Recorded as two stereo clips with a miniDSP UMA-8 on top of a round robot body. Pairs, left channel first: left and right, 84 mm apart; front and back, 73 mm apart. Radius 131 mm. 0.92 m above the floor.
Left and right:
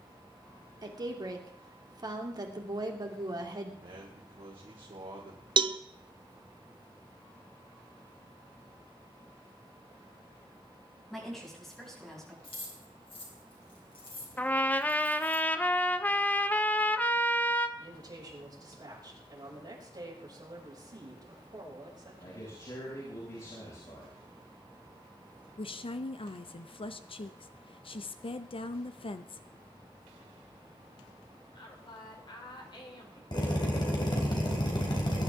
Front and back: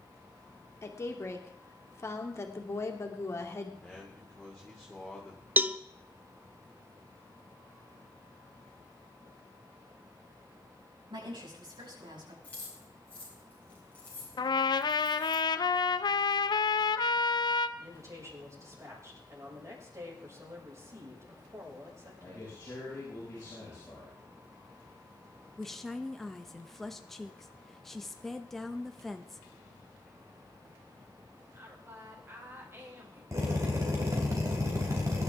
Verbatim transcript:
At daybreak, found that the boy Bagua had... And because he saw that... My interest was first aroused by... The invitation was dispatched, and on the next day Priscilla received a formal acceptance. I guess Charity will be satisfied. With shining eyes and flushed cheeks, she sped down the fence. I replied, I am.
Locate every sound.
0.8 s a woman speaking: 50° right, 2.5 m
3.8 s a man speaking: 80° right, 2.5 m
5.6 s a cowbell: 115° right, 0.7 m
11.1 s a woman speaking: 175° left, 6 m
12.4 s keys jangling: 70° left, 5 m
14.4 s a trumpet: 15° left, 0.8 m
17.8 s a woman speaking: 135° right, 6 m
22.2 s a man speaking: 60° left, 6.5 m
25.6 s a woman speaking: 85° left, 0.7 m
31.5 s a woman speaking: 120° left, 3.5 m
33.3 s a drill: 130° left, 2.5 m